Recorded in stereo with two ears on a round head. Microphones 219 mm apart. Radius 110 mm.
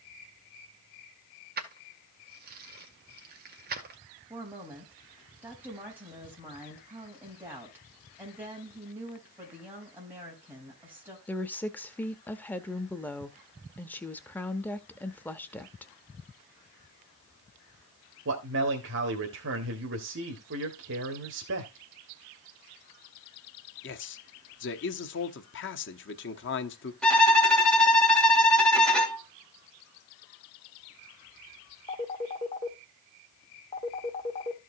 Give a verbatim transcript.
For a moment, Doctor Martineau's mind hung in doubt, and then he knew it for the young American of Stoke. There were six feet of headroom below, and she was crown-decked and flush-decked. What melancholy return have you received for your care and respect? Yes, there is a sort of passage which inclines to...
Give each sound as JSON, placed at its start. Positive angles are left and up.
{"t": 1.6, "sound": "keys jangling", "side_deg": -40, "distance_m": 1.9}
{"t": 4.3, "sound": "a woman speaking", "side_deg": -10, "distance_m": 4.0}
{"t": 11.3, "sound": "a woman speaking", "side_deg": 10, "distance_m": 0.8}
{"t": 18.2, "sound": "a man speaking", "side_deg": -55, "distance_m": 1.7}
{"t": 23.8, "sound": "a man speaking", "side_deg": 50, "distance_m": 1.0}
{"t": 27.0, "sound": "a violin", "side_deg": 5, "distance_m": 3.0}
{"t": 31.9, "sound": "a phone ringing", "side_deg": 25, "distance_m": 1.5}